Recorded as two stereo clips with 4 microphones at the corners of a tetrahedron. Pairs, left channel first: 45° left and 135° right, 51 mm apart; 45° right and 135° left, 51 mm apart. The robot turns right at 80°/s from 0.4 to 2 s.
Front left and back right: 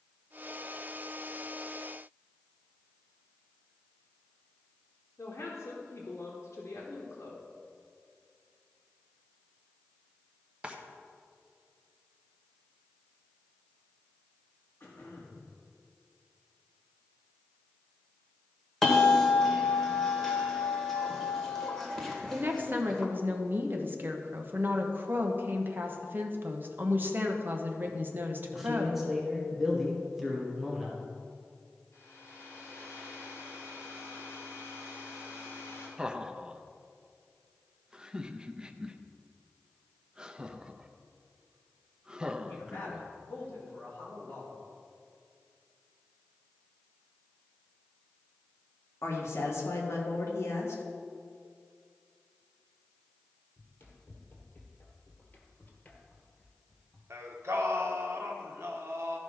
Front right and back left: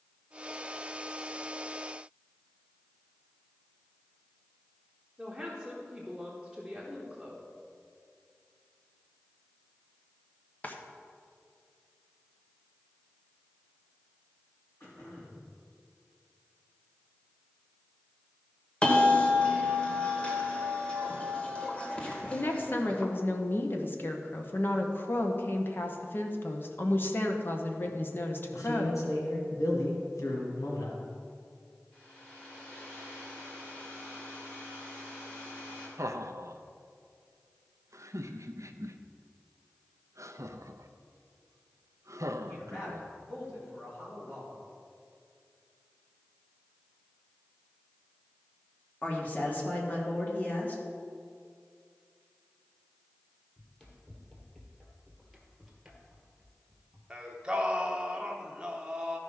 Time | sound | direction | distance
5.2 | a woman speaking | 40° left | 1.3 m
10.6 | a drawer | 80° right | 0.9 m
14.8 | throat clearing | 5° right | 2 m
18.8 | a bell | 30° right | 1.4 m
22.2 | a woman speaking | 90° right | 1.0 m
28.5 | a man speaking | 50° right | 1.7 m
31.9 | a hair dryer | 10° left | 2.5 m
36.0 | laughter | 150° left | 0.6 m
42.5 | a man speaking | 10° right | 3.5 m
49.0 | a woman speaking | 15° left | 1.8 m
53.6 | running footsteps | 20° left | 2.5 m
57.1 | singing | 150° right | 1.1 m